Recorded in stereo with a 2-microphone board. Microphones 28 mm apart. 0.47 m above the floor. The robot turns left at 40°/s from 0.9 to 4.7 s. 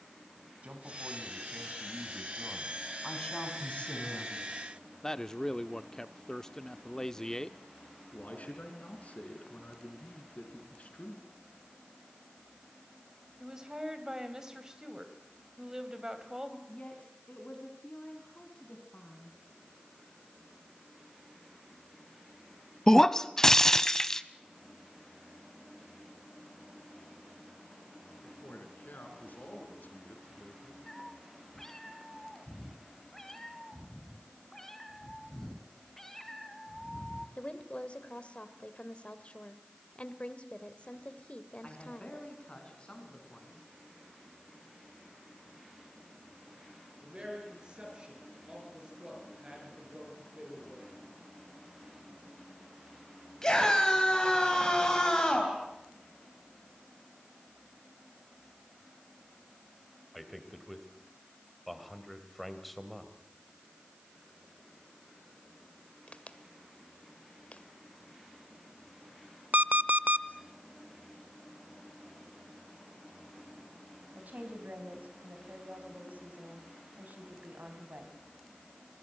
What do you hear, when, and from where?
0.6 s a man speaking: 55° right, 4.5 m; by 2.8 s 130° right, 4.5 m
3.0 s a woman speaking: 160° left, 4.5 m; by 4.5 s 100° left, 4.5 m
5.0 s a man speaking: 20° left (ahead or behind), 0.7 m
8.1 s a man speaking: 55° left (ahead or behind), 5 m
13.4 s a woman speaking: 15° right (ahead or behind), 3 m
16.7 s a woman speaking: 50° left (ahead or behind), 3.5 m
22.9 s breaking glass: 15° left (ahead or behind), 0.7 m
28.2 s a man speaking: 80° left, 4.5 m
30.9 s a cat meowing: 15° left (ahead or behind), 2 m
37.4 s a woman speaking: 40° left (ahead or behind), 1.9 m
41.6 s a man speaking: 35° left (ahead or behind), 6 m
47.0 s a man speaking: 25° right (ahead or behind), 7 m
53.4 s a scream: 25° left (ahead or behind), 3.5 m
60.1 s a man speaking: 5° right (ahead or behind), 2.5 m
66.1 s a crack: 50° left (ahead or behind), 1.7 m
69.5 s an alarm clock: 70° right (ahead or behind), 0.6 m
74.2 s a woman speaking: 70° right (ahead or behind), 3.5 m